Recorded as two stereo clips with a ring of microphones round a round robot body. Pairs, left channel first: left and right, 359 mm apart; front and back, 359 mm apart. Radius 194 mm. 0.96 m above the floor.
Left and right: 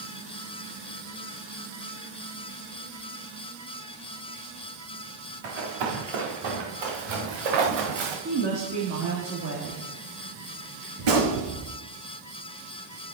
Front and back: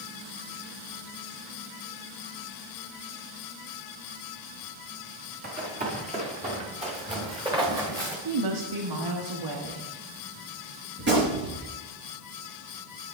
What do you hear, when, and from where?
5.4 s running footsteps: 115° right, 5 m; by 8.2 s 100° right, 4 m
8.2 s a woman speaking: 155° right, 1.6 m
11.0 s a gunshot: 120° right, 5 m